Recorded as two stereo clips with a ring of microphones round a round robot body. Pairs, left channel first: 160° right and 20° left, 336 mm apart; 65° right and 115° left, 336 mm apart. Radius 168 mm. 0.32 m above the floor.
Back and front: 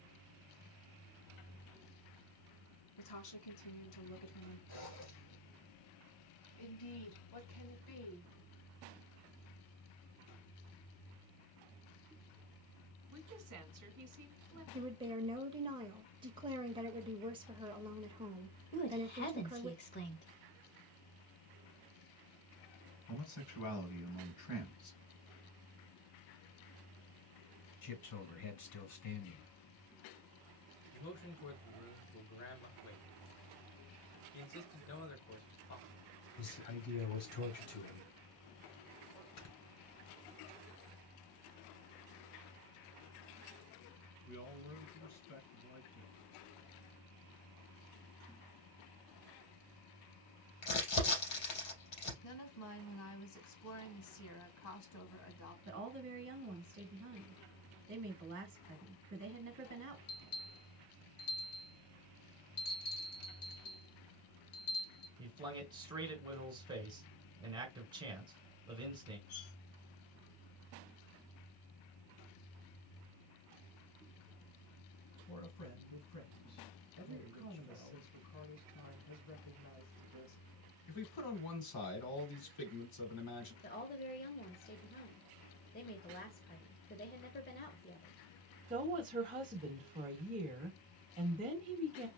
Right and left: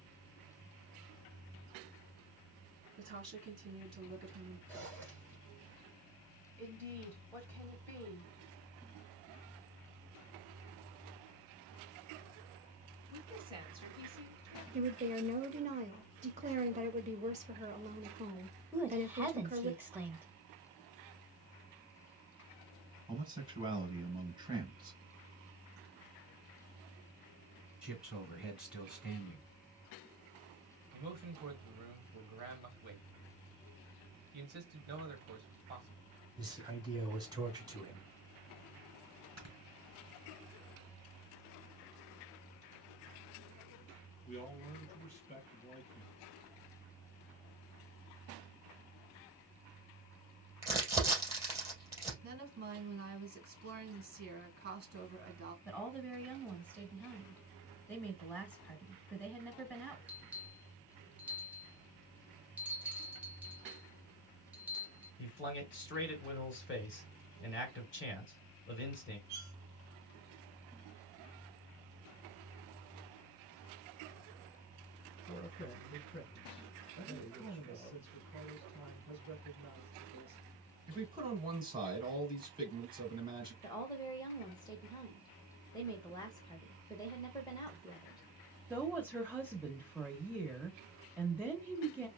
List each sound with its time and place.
3.0 s a woman speaking: straight behind, 3 m
4.7 s a zipper: 150° right, 3 m
6.6 s a woman speaking: 150° right, 1.8 m
13.1 s a woman speaking: 40° left, 1.3 m
14.7 s a woman speaking: 75° left, 0.9 m
18.7 s a woman speaking: 170° right, 1.0 m
23.1 s a man speaking: 170° right, 3 m
27.8 s a man speaking: 160° right, 2.5 m
30.9 s a man speaking: 165° left, 1.7 m
36.4 s a man speaking: 170° right, 2.5 m
39.4 s snoring: 175° right, 3.5 m
44.2 s a man speaking: 125° right, 1.8 m
50.6 s crumpling: 165° right, 3.5 m
52.2 s a woman speaking: 170° left, 2.5 m
55.6 s a woman speaking: 20° left, 1.4 m
60.1 s a bell: 165° right, 1.0 m
65.2 s a man speaking: 45° right, 1.6 m
69.3 s cutlery clinking: straight behind, 1.6 m
75.3 s a man speaking: 140° right, 1.9 m
77.0 s a woman speaking: 165° right, 3 m
80.9 s a man speaking: 170° right, 2.5 m
83.6 s a woman speaking: 135° right, 1.0 m
88.7 s a woman speaking: 35° left, 1.0 m